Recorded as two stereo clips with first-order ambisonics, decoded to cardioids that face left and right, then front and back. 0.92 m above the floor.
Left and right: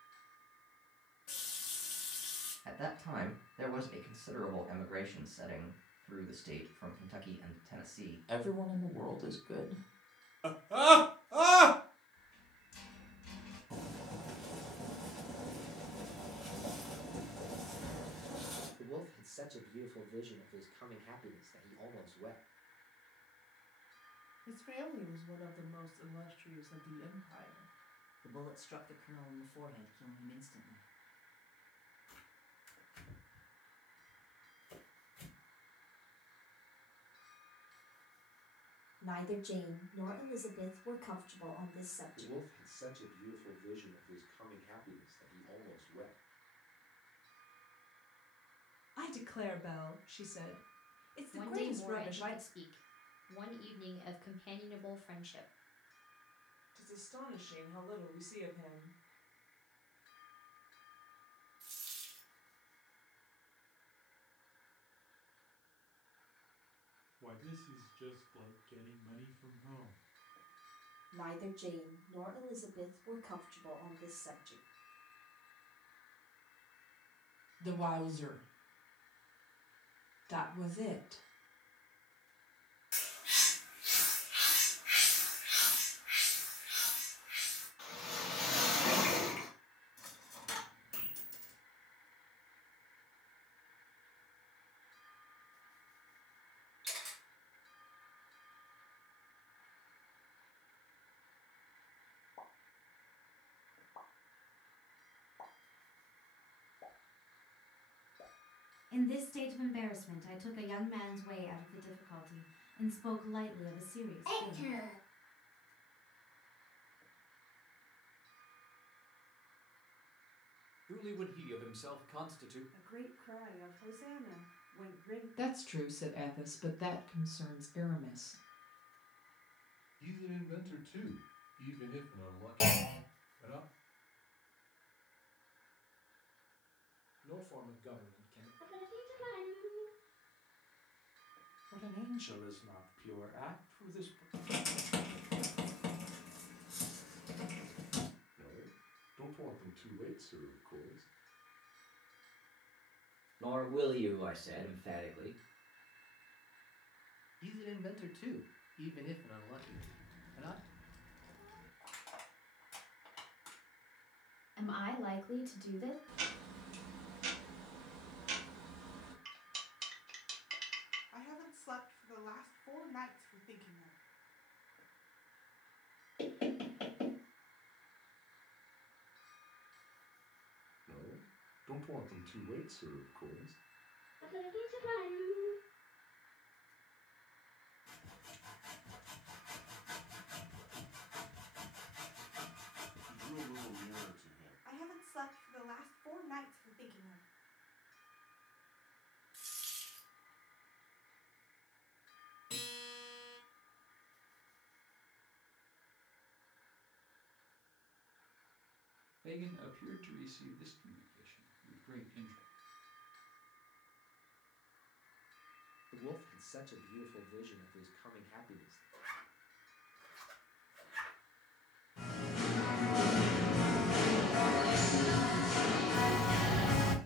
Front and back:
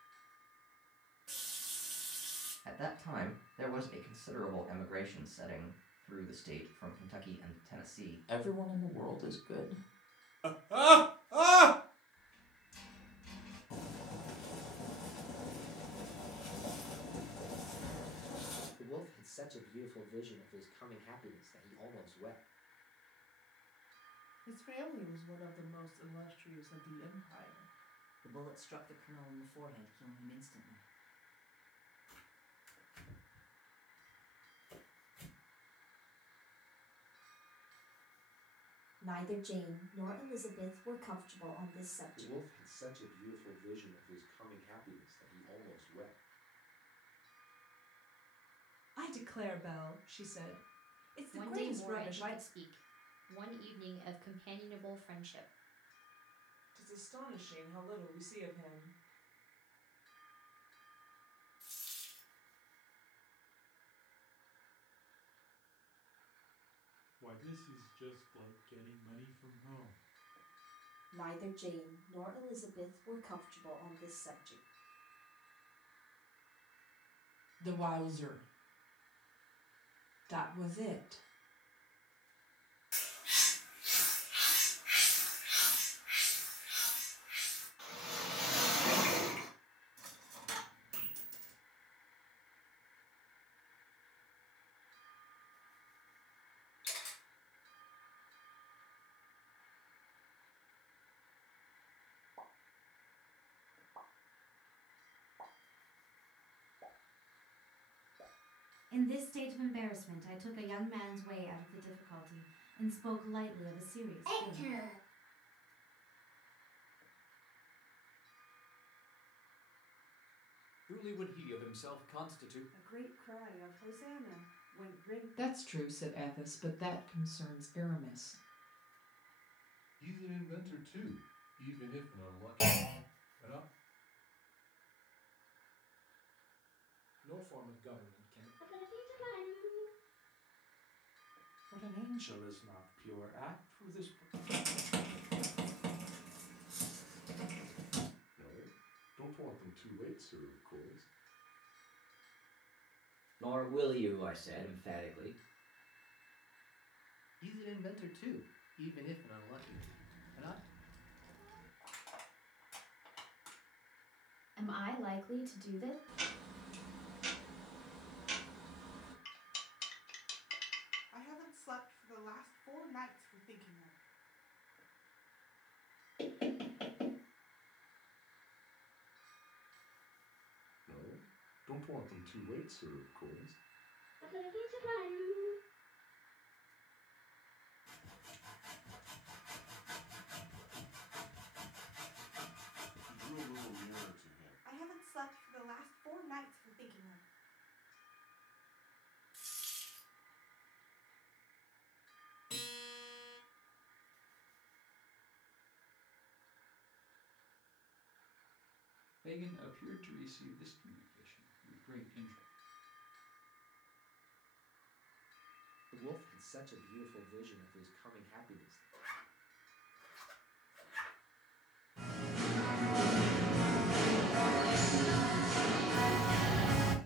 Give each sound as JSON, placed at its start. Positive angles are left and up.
{"t": 1.3, "sound": "a running tap", "azimuth_deg": 115, "distance_m": 0.7}
{"t": 2.6, "sound": "a man speaking", "azimuth_deg": -130, "distance_m": 1.0}
{"t": 8.3, "sound": "a woman speaking", "azimuth_deg": 5, "distance_m": 0.6}
{"t": 10.4, "sound": "a scream", "azimuth_deg": -145, "distance_m": 0.5}
{"t": 12.2, "sound": "a rattle", "azimuth_deg": 55, "distance_m": 1.4}
{"t": 13.7, "sound": "boiling", "azimuth_deg": -15, "distance_m": 1.2}
{"t": 18.8, "sound": "a man speaking", "azimuth_deg": -50, "distance_m": 0.7}
{"t": 24.5, "sound": "a woman speaking", "azimuth_deg": 35, "distance_m": 0.7}
{"t": 28.2, "sound": "a man speaking", "azimuth_deg": 65, "distance_m": 1.4}
{"t": 32.1, "sound": "tearing paper", "azimuth_deg": 60, "distance_m": 1.3}
{"t": 39.0, "sound": "a woman speaking", "azimuth_deg": 100, "distance_m": 1.0}
{"t": 42.2, "sound": "a man speaking", "azimuth_deg": 145, "distance_m": 1.2}
{"t": 49.0, "sound": "a woman speaking", "azimuth_deg": 110, "distance_m": 0.6}
{"t": 51.3, "sound": "a woman speaking", "azimuth_deg": 150, "distance_m": 0.6}
{"t": 56.8, "sound": "a woman speaking", "azimuth_deg": 170, "distance_m": 1.0}
{"t": 61.6, "sound": "a dropped coin", "azimuth_deg": -75, "distance_m": 0.6}
{"t": 67.2, "sound": "a man speaking", "azimuth_deg": -40, "distance_m": 1.1}
{"t": 71.1, "sound": "a woman speaking", "azimuth_deg": -110, "distance_m": 0.7}
{"t": 77.6, "sound": "a woman speaking", "azimuth_deg": 115, "distance_m": 1.3}
{"t": 82.9, "sound": "a bird", "azimuth_deg": 65, "distance_m": 1.3}
{"t": 87.8, "sound": "a whoosh", "azimuth_deg": 70, "distance_m": 1.0}
{"t": 90.0, "sound": "a dropped coin", "azimuth_deg": 155, "distance_m": 1.1}
{"t": 96.8, "sound": "a camera shutter", "azimuth_deg": -15, "distance_m": 0.9}
{"t": 102.4, "sound": "a pop", "azimuth_deg": 110, "distance_m": 0.7}
{"t": 108.9, "sound": "a woman speaking", "azimuth_deg": 130, "distance_m": 1.4}
{"t": 114.2, "sound": "a child speaking", "azimuth_deg": 135, "distance_m": 1.2}
{"t": 120.9, "sound": "a man speaking", "azimuth_deg": -20, "distance_m": 0.6}
{"t": 122.7, "sound": "a woman speaking", "azimuth_deg": -120, "distance_m": 0.8}
{"t": 125.4, "sound": "a woman speaking", "azimuth_deg": 50, "distance_m": 0.5}
{"t": 130.0, "sound": "a man speaking", "azimuth_deg": 65, "distance_m": 1.3}
{"t": 132.6, "sound": "a clunk", "azimuth_deg": 55, "distance_m": 1.1}
{"t": 137.2, "sound": "a man speaking", "azimuth_deg": 150, "distance_m": 0.7}
{"t": 138.6, "sound": "singing", "azimuth_deg": 0, "distance_m": 0.8}
{"t": 141.7, "sound": "a man speaking", "azimuth_deg": 110, "distance_m": 0.9}
{"t": 144.3, "sound": "writing", "azimuth_deg": 140, "distance_m": 1.4}
{"t": 148.4, "sound": "a man speaking", "azimuth_deg": -15, "distance_m": 0.9}
{"t": 153.4, "sound": "a man speaking", "azimuth_deg": -135, "distance_m": 0.6}
{"t": 157.4, "sound": "a man speaking", "azimuth_deg": 25, "distance_m": 0.6}
{"t": 159.6, "sound": "a child speaking", "azimuth_deg": 135, "distance_m": 0.5}
{"t": 161.8, "sound": "crushing", "azimuth_deg": 50, "distance_m": 1.3}
{"t": 164.6, "sound": "a woman speaking", "azimuth_deg": 75, "distance_m": 1.1}
{"t": 166.1, "sound": "ticking", "azimuth_deg": -115, "distance_m": 0.5}
{"t": 169.2, "sound": "cutlery clinking", "azimuth_deg": -30, "distance_m": 0.5}
{"t": 171.1, "sound": "a woman speaking", "azimuth_deg": 55, "distance_m": 0.9}
{"t": 176.2, "sound": "knocking", "azimuth_deg": 60, "distance_m": 1.4}
{"t": 180.9, "sound": "a man speaking", "azimuth_deg": -15, "distance_m": 0.7}
{"t": 184.2, "sound": "singing", "azimuth_deg": 85, "distance_m": 0.6}
{"t": 187.9, "sound": "sawing", "azimuth_deg": 60, "distance_m": 1.5}
{"t": 193.1, "sound": "a man speaking", "azimuth_deg": -20, "distance_m": 0.9}
{"t": 194.7, "sound": "a woman speaking", "azimuth_deg": -165, "distance_m": 0.9}
{"t": 199.3, "sound": "a dropped coin", "azimuth_deg": -100, "distance_m": 0.9}
{"t": 202.5, "sound": "a guitar", "azimuth_deg": 55, "distance_m": 1.3}
{"t": 209.2, "sound": "a man speaking", "azimuth_deg": -90, "distance_m": 0.7}
{"t": 215.9, "sound": "a man speaking", "azimuth_deg": 120, "distance_m": 0.6}
{"t": 218.9, "sound": "a zipper", "azimuth_deg": -75, "distance_m": 0.8}
{"t": 222.0, "sound": "singing", "azimuth_deg": 110, "distance_m": 1.1}
{"t": 225.9, "sound": "an alarm clock", "azimuth_deg": -125, "distance_m": 0.5}